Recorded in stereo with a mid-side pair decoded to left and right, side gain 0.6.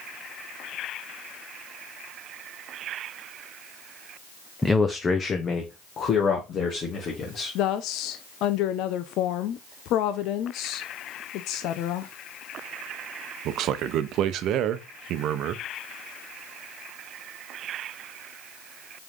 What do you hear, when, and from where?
4.6 s a man speaking: 10° left, 0.8 m; by 7.5 s 50° left, 2.5 m
7.5 s a woman speaking: 65° left, 0.7 m
13.4 s a man speaking: 60° right, 0.8 m